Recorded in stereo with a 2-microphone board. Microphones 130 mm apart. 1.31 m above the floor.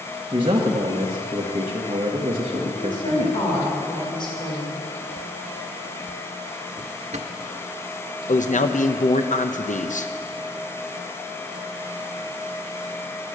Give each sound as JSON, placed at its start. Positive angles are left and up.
{"t": 0.3, "sound": "a man speaking", "side_deg": -45, "distance_m": 1.2}
{"t": 2.8, "sound": "a woman speaking", "side_deg": 40, "distance_m": 4.5}
{"t": 6.8, "sound": "a drawer", "side_deg": -60, "distance_m": 1.1}
{"t": 8.3, "sound": "a man speaking", "side_deg": 80, "distance_m": 0.9}